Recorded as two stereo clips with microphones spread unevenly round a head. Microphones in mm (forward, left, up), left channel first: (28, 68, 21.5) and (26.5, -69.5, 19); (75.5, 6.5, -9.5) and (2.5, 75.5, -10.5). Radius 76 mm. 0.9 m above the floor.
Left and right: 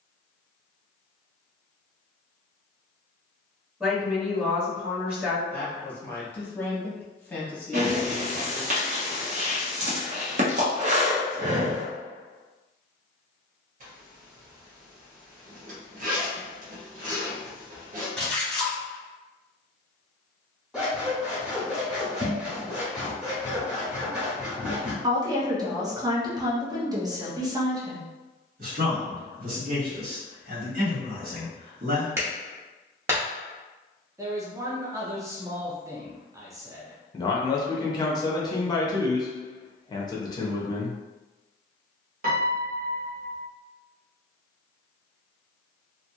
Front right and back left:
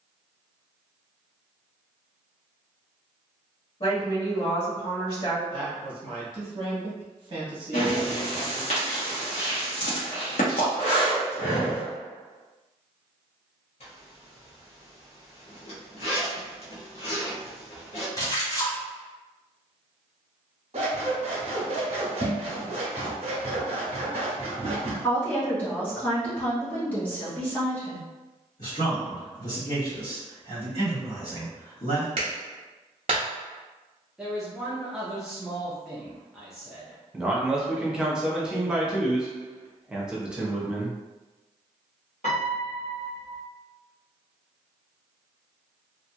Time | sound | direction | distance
3.8 | a woman speaking | 15° right | 1.6 m
5.5 | a man speaking | 160° left | 1.0 m
7.7 | breathing | 65° right | 1.1 m
13.8 | a zipper | 65° right | 0.9 m
18.2 | a splash | 5° left | 1.3 m
20.7 | scissors | 175° right | 0.9 m
25.0 | a woman speaking | 105° right | 0.7 m
28.6 | a man speaking | 80° right | 1.5 m
32.2 | a clap | 165° right | 0.6 m
34.2 | a man speaking | 140° right | 0.6 m
37.1 | a man speaking | 65° left | 0.8 m
42.2 | a piano | 90° right | 0.9 m